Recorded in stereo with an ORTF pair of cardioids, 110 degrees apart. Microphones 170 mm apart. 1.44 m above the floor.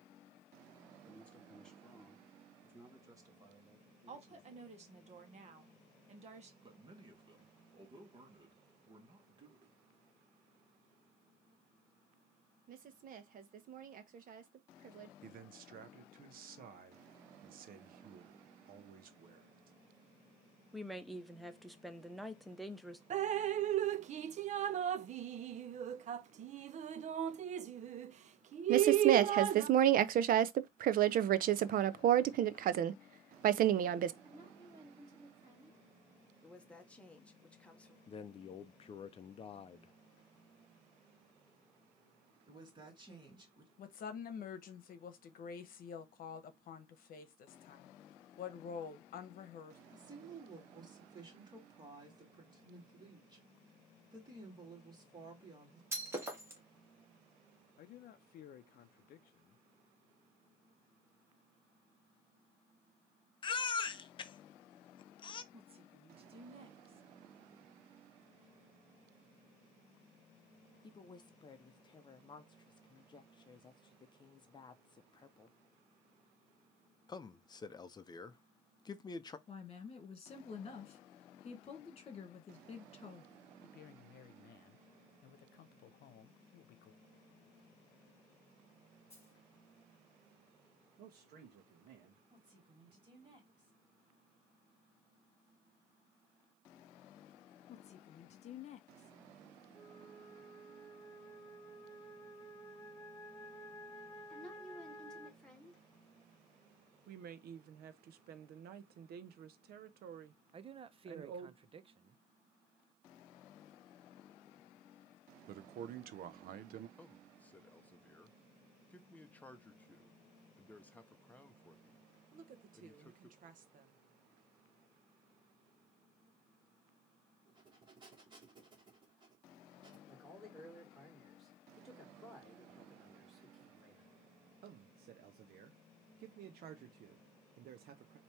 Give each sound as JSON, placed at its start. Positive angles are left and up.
{"t": 1.0, "sound": "a man speaking", "azimuth_deg": 10, "distance_m": 2.5}
{"t": 4.1, "sound": "a woman speaking", "azimuth_deg": -45, "distance_m": 1.4}
{"t": 6.6, "sound": "a man speaking", "azimuth_deg": -30, "distance_m": 1.7}
{"t": 12.7, "sound": "a woman speaking", "azimuth_deg": -55, "distance_m": 1.1}
{"t": 15.2, "sound": "a man speaking", "azimuth_deg": -60, "distance_m": 0.9}
{"t": 20.7, "sound": "a woman speaking", "azimuth_deg": 0, "distance_m": 0.8}
{"t": 23.1, "sound": "dripping", "azimuth_deg": -45, "distance_m": 0.5}
{"t": 28.7, "sound": "a woman speaking", "azimuth_deg": -60, "distance_m": 0.6}
{"t": 34.2, "sound": "a woman speaking", "azimuth_deg": -30, "distance_m": 2.5}
{"t": 36.4, "sound": "a woman speaking", "azimuth_deg": 5, "distance_m": 1.0}
{"t": 38.1, "sound": "a man speaking", "azimuth_deg": 35, "distance_m": 0.5}
{"t": 42.5, "sound": "a woman speaking", "azimuth_deg": -25, "distance_m": 3.5}
{"t": 43.8, "sound": "a woman speaking", "azimuth_deg": 60, "distance_m": 1.0}
{"t": 49.9, "sound": "a woman speaking", "azimuth_deg": -25, "distance_m": 2.5}
{"t": 55.9, "sound": "breaking glass", "azimuth_deg": -15, "distance_m": 1.6}
{"t": 57.8, "sound": "a man speaking", "azimuth_deg": 60, "distance_m": 0.5}
{"t": 63.4, "sound": "a baby crying", "azimuth_deg": 30, "distance_m": 0.5}
{"t": 65.5, "sound": "a woman speaking", "azimuth_deg": -35, "distance_m": 1.6}
{"t": 70.8, "sound": "a woman speaking", "azimuth_deg": 25, "distance_m": 0.7}
{"t": 77.1, "sound": "a man speaking", "azimuth_deg": 25, "distance_m": 0.7}
{"t": 79.5, "sound": "a woman speaking", "azimuth_deg": 35, "distance_m": 1.7}
{"t": 83.6, "sound": "a man speaking", "azimuth_deg": 65, "distance_m": 0.9}
{"t": 89.1, "sound": "a dropped coin", "azimuth_deg": 15, "distance_m": 2.5}
{"t": 91.0, "sound": "a man speaking", "azimuth_deg": -70, "distance_m": 1.1}
{"t": 92.3, "sound": "a woman speaking", "azimuth_deg": -25, "distance_m": 3.0}
{"t": 97.7, "sound": "a woman speaking", "azimuth_deg": 45, "distance_m": 0.6}
{"t": 99.7, "sound": "a flute", "azimuth_deg": 20, "distance_m": 2.0}
{"t": 104.3, "sound": "a woman speaking", "azimuth_deg": 5, "distance_m": 2.5}
{"t": 107.1, "sound": "a woman speaking", "azimuth_deg": -70, "distance_m": 0.7}
{"t": 110.5, "sound": "a man speaking", "azimuth_deg": -35, "distance_m": 0.6}
{"t": 115.5, "sound": "a man speaking", "azimuth_deg": -60, "distance_m": 0.7}
{"t": 117.0, "sound": "a man speaking", "azimuth_deg": 10, "distance_m": 0.7}
{"t": 122.3, "sound": "a woman speaking", "azimuth_deg": -55, "distance_m": 1.0}
{"t": 127.5, "sound": "breathing", "azimuth_deg": -30, "distance_m": 2.0}
{"t": 130.1, "sound": "a man speaking", "azimuth_deg": 0, "distance_m": 3.0}
{"t": 134.6, "sound": "a man speaking", "azimuth_deg": -65, "distance_m": 0.6}